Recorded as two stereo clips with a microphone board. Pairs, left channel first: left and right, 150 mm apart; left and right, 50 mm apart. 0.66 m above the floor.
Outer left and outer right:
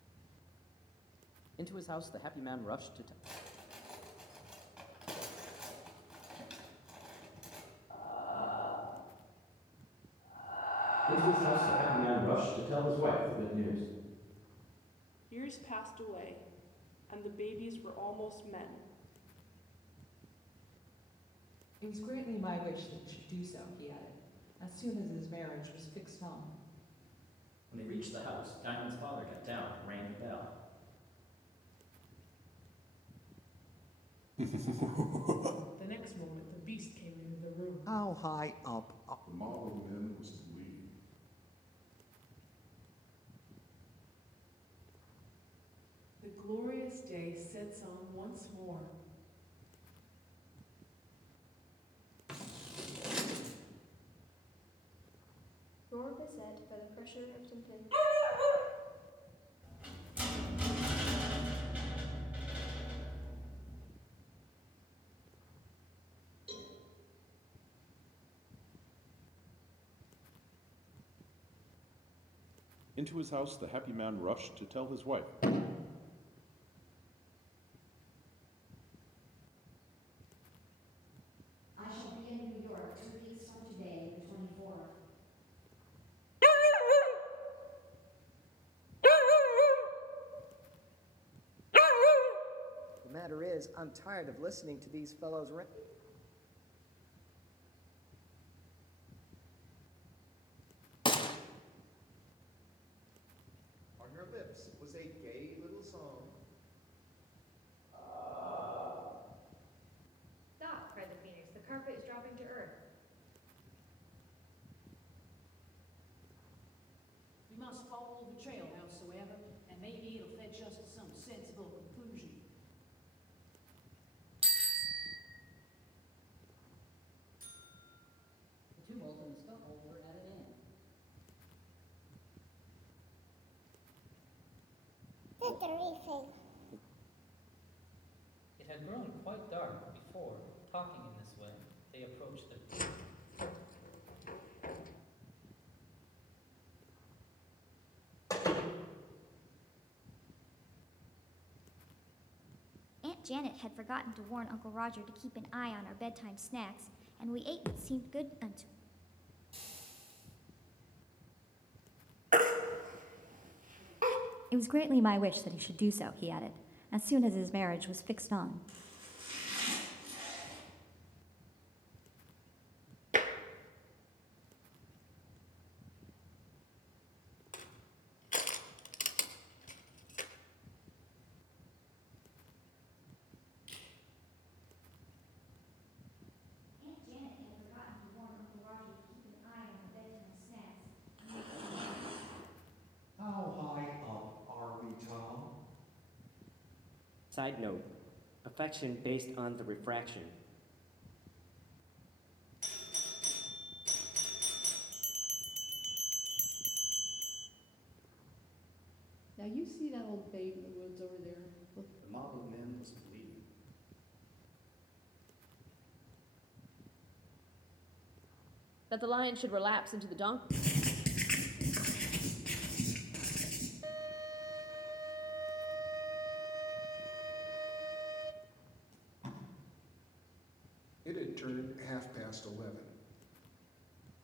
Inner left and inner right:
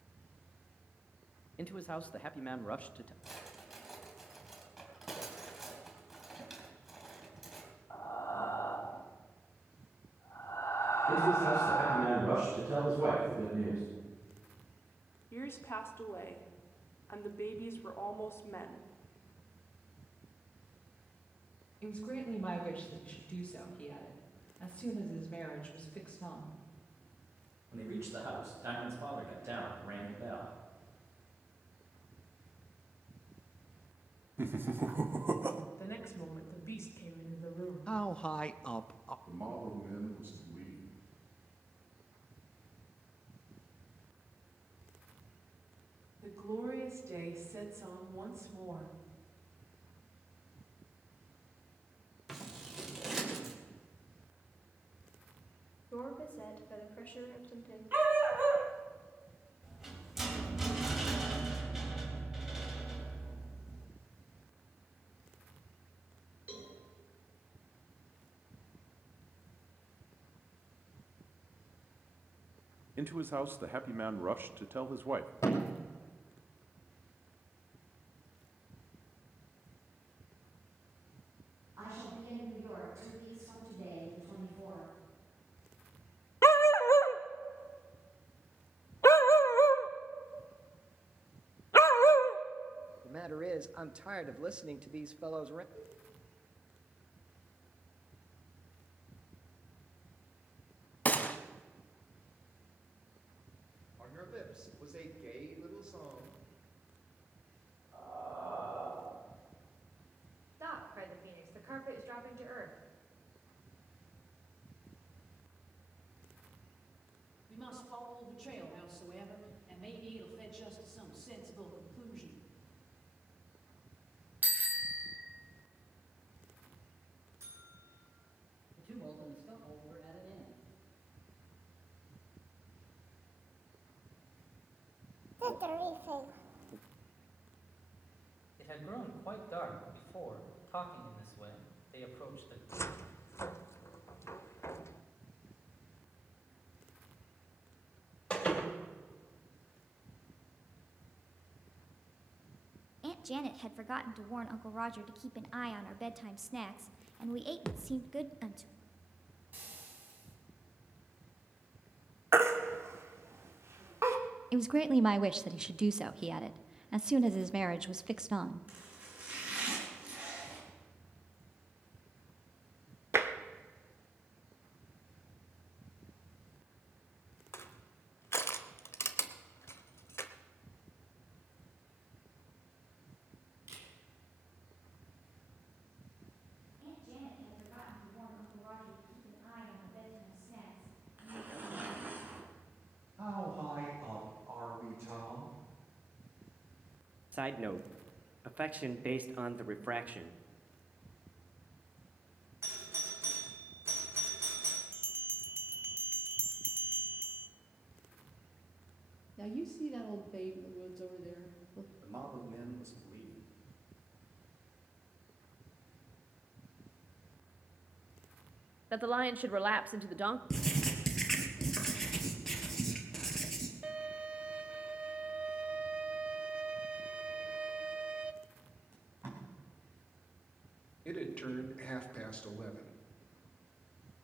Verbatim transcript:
Into his house the happy man rushed to tell. Into his house the happy man rushed to tell his wife the good news. Years passed away, and the babies were almost men. It was greatly my wish that he should do so, he added, as soon as his marriage was fixed on. When they reached the house, Diamond's father got down and rang the bell. The next moment, the beast came into the room. How high up? up? The model man was asleep. The glorious day sets on once more. Nor beset by the pressure of something. Into his house the happy man rushed to tell his wife. I shall be in New York two weeks from today, the twenty-fourth. The matter is, I'm tired of listening to these fellows rant. On your lips was a gay little song. Stop, cried the phoenix. The carpet is dropping to earth. We must follow the trail, howsoever, and maybe it'll fetch us to some sensible conclusion. The tumult and the scuffle were at an end. It had grown quite dark before, talking in this way, they approached the door. Aunt Janet had forgotten to warn Uncle Roger to keep an eye on our bedtime snacks, and we ate what seemed good unto. It was greatly my wish that he should do so, he added, as soon as his marriage was fixed on. Side note, affection based on the refraction. Now you see that old babe in the woods over there? Look. The mob of men was bleeding. That the lion should relapse into the donkey. It had turned half past eleven.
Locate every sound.
1.6 s a man speaking: 25° left (ahead or behind), 0.8 m
3.2 s a drawer: 5° right (ahead or behind), 4 m
7.9 s breathing: 65° left (ahead or behind), 1.2 m
11.1 s a man speaking: 70° right (ahead or behind), 8 m
15.3 s a woman speaking: 55° left (ahead or behind), 1.8 m
21.8 s a woman speaking: 25° left (ahead or behind), 2.5 m
27.7 s a man speaking: 65° right (ahead or behind), 5 m
34.4 s laughter: 45° right (ahead or behind), 1.6 m
35.7 s a woman speaking: 65° left (ahead or behind), 3.5 m
37.9 s a man speaking: 20° left (ahead or behind), 0.5 m
39.3 s a man speaking: 50° right (ahead or behind), 4.5 m
46.2 s a woman speaking: 70° right (ahead or behind), 3.5 m
52.3 s scissors: 5° right (ahead or behind), 2.5 m
55.9 s a woman speaking: 30° left (ahead or behind), 3 m
57.9 s a dog barking: 40° right (ahead or behind), 3 m
59.6 s a rattle: 10° right (ahead or behind), 3.5 m
66.5 s a cowbell: 40° right (ahead or behind), 5 m
73.0 s a man speaking: 45° right (ahead or behind), 0.8 m
75.4 s a thud: 70° left (ahead or behind), 2.5 m
81.8 s a woman speaking: 75° right (ahead or behind), 7.5 m
86.4 s a dog barking: 80° left, 0.7 m
93.0 s a man speaking: 20° right (ahead or behind), 0.7 m
95.7 s a cowbell: 80° right, 7.5 m
101.0 s a gunshot: 35° left (ahead or behind), 1.1 m
104.0 s a man speaking: 20° right (ahead or behind), 3.5 m
107.9 s breathing: 65° right (ahead or behind), 9 m
110.6 s a woman speaking: 70° right (ahead or behind), 2.5 m
117.5 s a woman speaking: 10° right (ahead or behind), 4.5 m
124.4 s a bicycle bell: 40° right (ahead or behind), 2.5 m
127.4 s a buzzer: 70° right (ahead or behind), 5.5 m
128.8 s a man speaking: 30° right (ahead or behind), 4 m
135.4 s a child speaking: 45° right (ahead or behind), 0.6 m
138.6 s a man speaking: 50° left (ahead or behind), 3.5 m
142.7 s a cupboard door: 65° left (ahead or behind), 0.6 m
148.3 s a door slam: 20° left (ahead or behind), 3 m
153.0 s a woman speaking: 5° right (ahead or behind), 0.9 m
157.7 s a thud: 15° left (ahead or behind), 0.7 m
159.5 s frying: 40° right (ahead or behind), 3 m
162.3 s a baby crying: 65° right (ahead or behind), 1.5 m
164.5 s a woman speaking: 15° right (ahead or behind), 0.6 m
168.7 s chopping: 35° right (ahead or behind), 5 m
173.1 s tapping: 60° right (ahead or behind), 1.2 m
177.5 s crushing: 60° left (ahead or behind), 0.9 m
183.7 s a camera shutter: 70° right (ahead or behind), 3 m
186.8 s a woman speaking: 70° right (ahead or behind), 8.5 m
191.2 s tearing paper: 40° right (ahead or behind), 2.5 m
193.2 s a man speaking: 55° right (ahead or behind), 4 m
197.3 s a man speaking: 30° right (ahead or behind), 1.1 m
202.6 s a doorbell: 60° right (ahead or behind), 3.5 m
204.9 s a bell: 55° right (ahead or behind), 0.7 m
209.4 s a woman speaking: 10° left (ahead or behind), 1.3 m
212.0 s a man speaking: 70° right (ahead or behind), 3.5 m
218.9 s a woman speaking: 35° right (ahead or behind), 0.6 m
220.5 s writing: 5° left (ahead or behind), 2.5 m
223.8 s a violin: 25° right (ahead or behind), 0.7 m
228.9 s tape being pulled: 50° right (ahead or behind), 4 m
231.1 s a man speaking: 20° left (ahead or behind), 2.5 m